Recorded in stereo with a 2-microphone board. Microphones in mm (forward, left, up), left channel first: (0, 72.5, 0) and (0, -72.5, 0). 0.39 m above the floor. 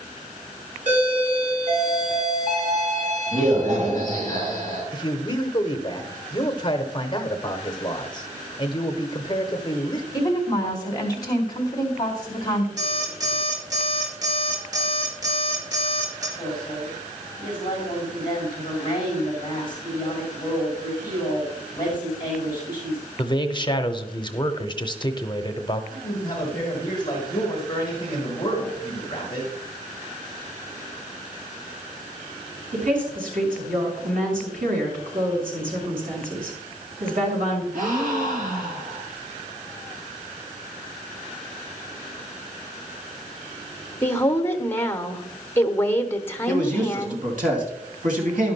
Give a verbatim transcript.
You don't believe that. If you really believe that, you will try to find out about his laws, and you will be comparatively... Even if Miles had entertained comforting thoughts to the contrary... So, sir, his life will be condemned to remain the vast, idiotic world where people, whence his anguish issues. The vague shadows of these workers gesticulated about... I wouldn't have a pair of ears like yours for anything in the world, you rabbit. He paced the streets of York, a man superior to clothes and circumstances. His vagabond... Behold it now. It waved a tiny hand... It was useless to protest, for she became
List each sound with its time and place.
0.8 s a doorbell: 60° right (ahead or behind), 6 m
4.9 s a man speaking: 30° left (ahead or behind), 1.2 m
10.1 s a woman speaking: 30° left (ahead or behind), 3 m
12.8 s an alarm clock: 25° right (ahead or behind), 3.5 m
16.4 s a woman speaking: 35° left (ahead or behind), 6 m
23.2 s a man speaking: 30° left (ahead or behind), 0.9 m
25.9 s a man speaking: 30° left (ahead or behind), 4 m
32.7 s a woman speaking: 75° right (ahead or behind), 5 m
37.7 s a gasp: 70° right (ahead or behind), 2.5 m
44.0 s a woman speaking: 15° left (ahead or behind), 1.1 m
46.5 s a man speaking: 65° right (ahead or behind), 3.5 m